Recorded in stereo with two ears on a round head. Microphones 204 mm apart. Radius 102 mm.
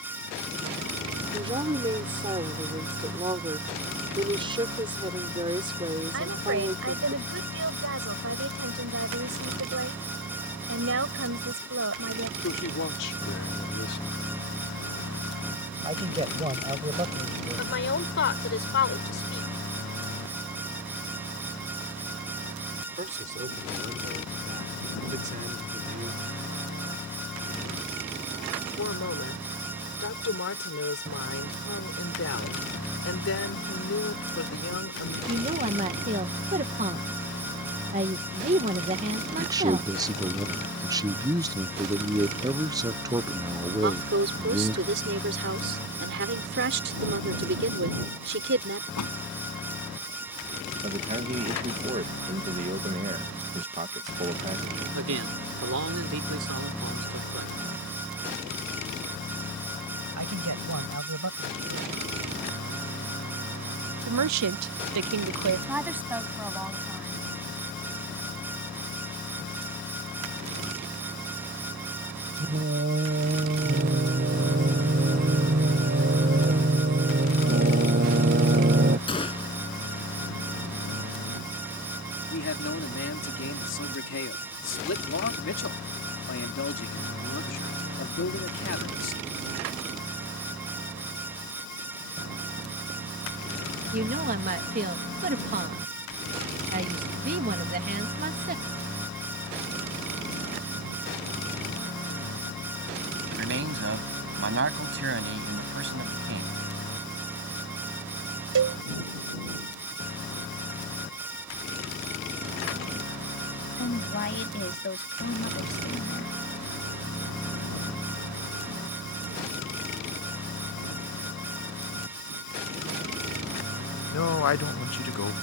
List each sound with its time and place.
1.3 s a woman speaking: 20° right (ahead or behind)
6.1 s a woman speaking: 60° right (ahead or behind)
12.4 s a man speaking: 55° left (ahead or behind)
15.8 s a man speaking: 25° right (ahead or behind)
17.6 s a woman speaking: 55° left (ahead or behind)
23.0 s a man speaking: 35° right (ahead or behind)
28.8 s a woman speaking: 60° left (ahead or behind)
35.3 s a woman speaking: 30° right (ahead or behind)
39.4 s a man speaking: 15° right (ahead or behind)
43.8 s a woman speaking: 55° right (ahead or behind)
49.0 s a door slam: 80° left
50.8 s a man speaking: 30° right (ahead or behind)
54.9 s a man speaking: 70° right (ahead or behind)
60.1 s a man speaking: 80° right
64.1 s a woman speaking: 80° right
65.7 s a woman speaking: 10° right (ahead or behind)
72.4 s singing: 40° right (ahead or behind)
79.1 s a gunshot: 25° left (ahead or behind)
82.3 s a man speaking: 55° left (ahead or behind)
93.9 s a woman speaking: 40° right (ahead or behind)
103.3 s a man speaking: 55° right (ahead or behind)
108.5 s a cowbell: 55° right (ahead or behind)
113.8 s a woman speaking: 50° left (ahead or behind)
124.1 s a man speaking: 65° left (ahead or behind)